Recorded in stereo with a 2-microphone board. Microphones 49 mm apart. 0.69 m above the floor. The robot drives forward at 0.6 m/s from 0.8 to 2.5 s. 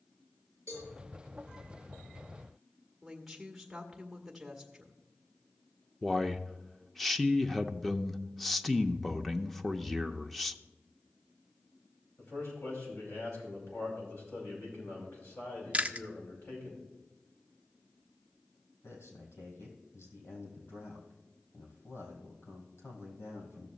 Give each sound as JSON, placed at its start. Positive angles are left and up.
{"t": 0.7, "sound": "a cowbell", "side_deg": 75, "distance_m": 5.5}
{"t": 3.0, "sound": "a woman speaking", "side_deg": 0, "distance_m": 1.7}
{"t": 6.0, "sound": "a man speaking", "side_deg": 0, "distance_m": 0.5}
{"t": 12.2, "sound": "a man speaking", "side_deg": 65, "distance_m": 4.5}
{"t": 15.7, "sound": "chewing", "side_deg": -30, "distance_m": 0.6}
{"t": 18.8, "sound": "a man speaking", "side_deg": 70, "distance_m": 4.0}